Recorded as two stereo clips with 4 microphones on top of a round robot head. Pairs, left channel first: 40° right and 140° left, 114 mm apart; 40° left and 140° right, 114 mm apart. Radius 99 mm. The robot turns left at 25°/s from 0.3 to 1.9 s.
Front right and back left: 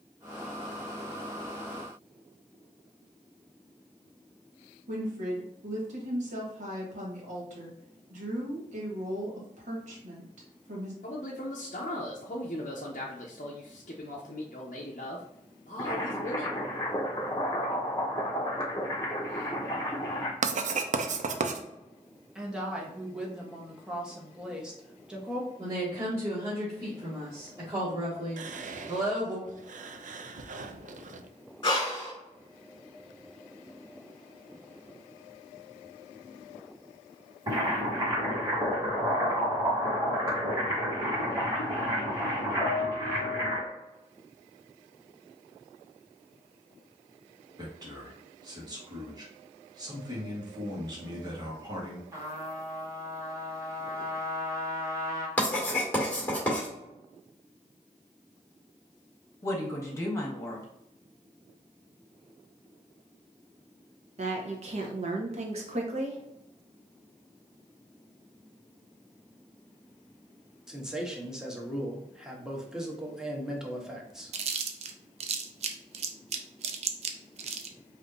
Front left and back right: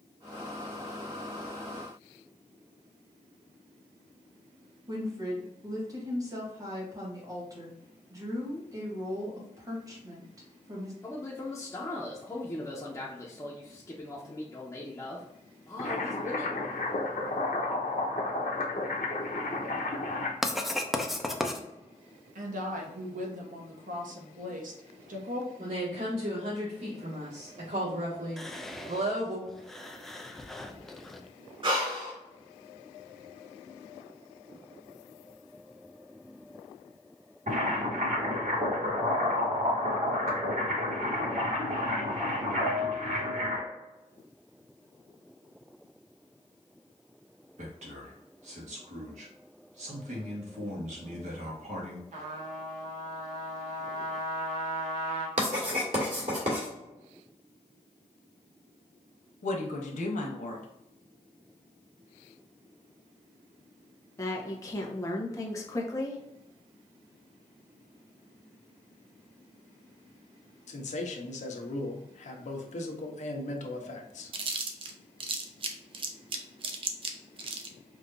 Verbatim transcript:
Winfried lifted himself high upon the altar, drew a roll of parchment from his... Probably from the stars. The whole universe undoubtedly saw you skipping off to meet your lady love. Oh, he's really... And I, who with them on the cross and placed, Jacob... When they had come to a hundred feet from us, I called roughly, "Hello?" Victor, said Scrooge, something informs me that our parting... What are you going to do, my lord? That you can't learn things quickly? Sensations, as a rule, have both physical and mental effects.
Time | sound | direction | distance
4.9 | a woman speaking | 160° left | 1.6 m
11.0 | a man speaking | 25° right | 0.5 m
15.8 | boiling | 20° left | 0.8 m
20.4 | writing | 130° left | 0.6 m
22.4 | a woman speaking | 135° right | 1.0 m
25.6 | a woman speaking | 155° right | 1.9 m
28.4 | whispering | 125° left | 0.6 m
31.6 | breathing | 95° right | 1.9 m
37.5 | boiling | 160° right | 2.5 m
42.6 | a piano | 110° right | 2 m
47.6 | a man speaking | 165° right | 1.6 m
52.1 | a trumpet | 155° right | 1.3 m
55.4 | writing | 115° right | 1.7 m
59.4 | a woman speaking | 25° left | 1.1 m
64.2 | a woman speaking | 105° left | 1.1 m
70.7 | a man speaking | 55° left | 1.0 m
74.3 | chewing | 175° left | 0.5 m